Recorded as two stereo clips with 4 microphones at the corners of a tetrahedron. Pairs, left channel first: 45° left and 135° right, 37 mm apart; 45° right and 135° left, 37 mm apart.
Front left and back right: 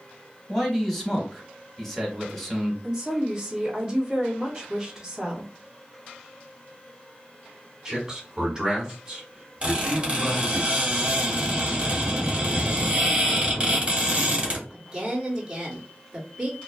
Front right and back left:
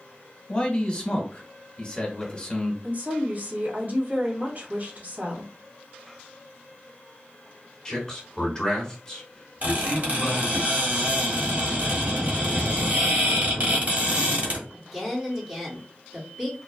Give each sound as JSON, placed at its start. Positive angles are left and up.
{"t": 0.5, "sound": "a man speaking", "azimuth_deg": -40, "distance_m": 0.9}
{"t": 2.8, "sound": "a woman speaking", "azimuth_deg": 150, "distance_m": 1.5}
{"t": 7.8, "sound": "a man speaking", "azimuth_deg": -95, "distance_m": 1.3}
{"t": 9.6, "sound": "a squeak", "azimuth_deg": 170, "distance_m": 1.1}
{"t": 14.7, "sound": "a woman speaking", "azimuth_deg": -165, "distance_m": 0.8}